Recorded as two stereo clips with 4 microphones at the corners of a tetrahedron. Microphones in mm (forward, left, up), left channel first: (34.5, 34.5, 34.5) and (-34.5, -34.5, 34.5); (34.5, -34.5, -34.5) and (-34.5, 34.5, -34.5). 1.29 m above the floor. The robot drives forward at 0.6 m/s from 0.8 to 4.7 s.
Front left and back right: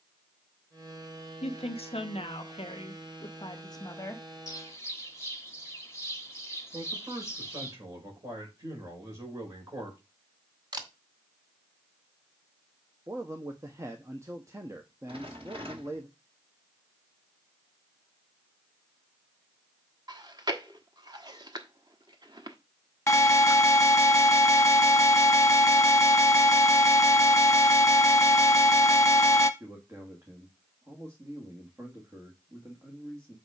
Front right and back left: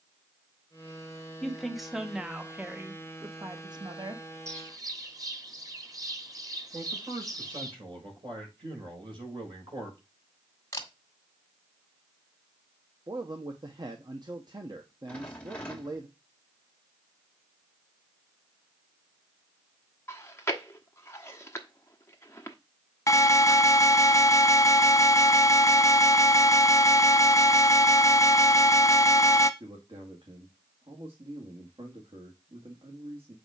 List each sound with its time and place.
1.4 s a woman speaking: 40° left, 1.8 m; by 4.2 s 105° left, 1.3 m
4.5 s a bird: 85° left, 1.1 m; by 7.7 s 95° left, 1.1 m
6.7 s a man speaking: 165° left, 6.5 m
10.7 s a camera shutter: 100° right, 1.9 m
13.1 s a man speaking: 170° left, 1.0 m
15.1 s a rattle: 120° right, 2.5 m
20.1 s chewing: 105° right, 1.1 m
23.1 s an alarm: 5° right, 0.7 m
29.6 s a man speaking: 165° left, 2 m